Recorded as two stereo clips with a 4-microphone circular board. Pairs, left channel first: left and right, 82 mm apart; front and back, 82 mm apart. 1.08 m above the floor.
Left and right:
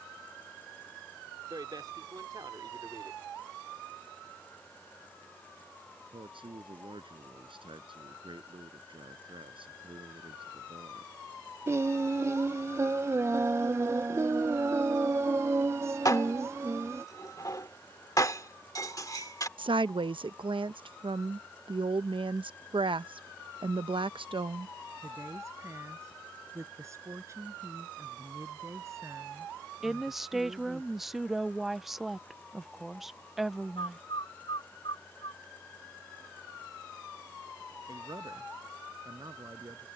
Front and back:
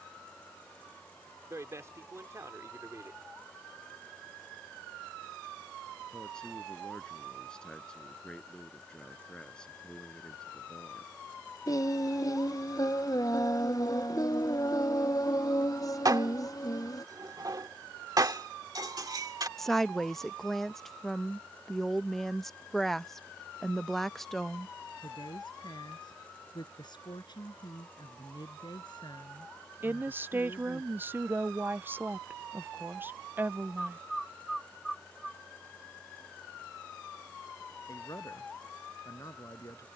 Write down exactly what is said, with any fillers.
Very best people in town are eager to read it. Fell two of the larger ones tied to a great load of dry grass and hurling it into the bog. Sideways it glanced from the old man's grasp and the black stone. The days passed with the scorching heat of the midday sun. In the stateroom, the pseudo-wife slept, of course, every night. A rudder, a novel idea to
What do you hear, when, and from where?
1.5 s a man speaking: 125° right
6.1 s a man speaking: 80° right
11.7 s singing: 35° right
16.1 s dishes clattering: 135° left
19.6 s a woman speaking: 85° right
25.0 s a woman speaking: 35° right
29.8 s a woman speaking: 175° right
33.8 s a bird: 90° left
37.9 s a man speaking: 50° right